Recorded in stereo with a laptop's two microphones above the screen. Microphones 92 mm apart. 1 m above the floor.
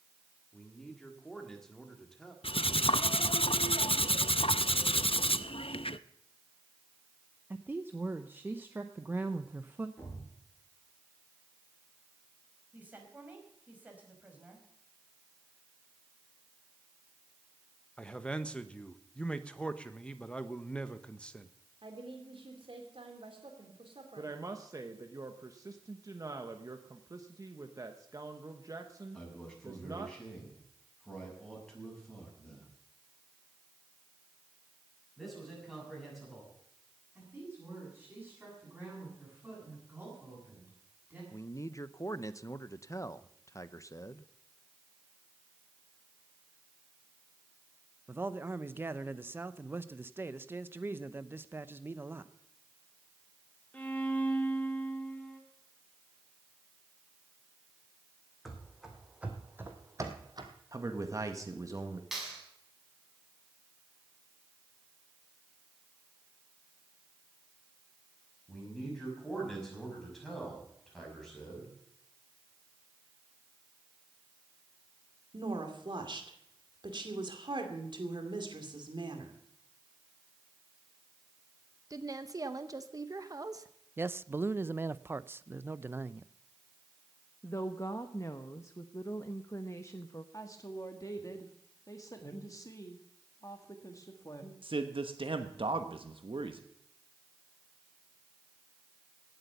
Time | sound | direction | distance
0.5 | a man speaking | 5° left (ahead or behind) | 1.8 m
2.4 | cutlery clinking | 90° left | 0.6 m
7.5 | a woman speaking | 25° right (ahead or behind) | 0.6 m
10.0 | a thud | 15° left (ahead or behind) | 4.5 m
12.7 | a woman speaking | 15° right (ahead or behind) | 5 m
18.0 | a man speaking | 10° left (ahead or behind) | 1.3 m
21.8 | a woman speaking | 75° right (ahead or behind) | 3.5 m
24.2 | a woman speaking | 40° right (ahead or behind) | 1.0 m
29.1 | a man speaking | 5° left (ahead or behind) | 7.5 m
35.2 | a man speaking | centre (ahead or behind) | 7 m
37.1 | a woman speaking | 15° right (ahead or behind) | 7 m
41.3 | a man speaking | 35° left (ahead or behind) | 0.6 m
48.1 | a man speaking | 25° right (ahead or behind) | 0.6 m
53.7 | a violin | 15° left (ahead or behind) | 2.5 m
58.5 | running footsteps | centre (ahead or behind) | 3.5 m
60.7 | a man speaking | 35° right (ahead or behind) | 1.7 m
62.1 | a clap | 5° right (ahead or behind) | 6 m
68.5 | a man speaking | 5° left (ahead or behind) | 5.5 m
75.3 | a woman speaking | 60° right (ahead or behind) | 2.5 m
81.9 | a woman speaking | 40° right (ahead or behind) | 0.8 m
84.0 | a man speaking | 25° right (ahead or behind) | 0.5 m
87.4 | a woman speaking | 35° left (ahead or behind) | 0.9 m
90.3 | a woman speaking | 40° left (ahead or behind) | 1.7 m
94.6 | a man speaking | 70° right (ahead or behind) | 1.2 m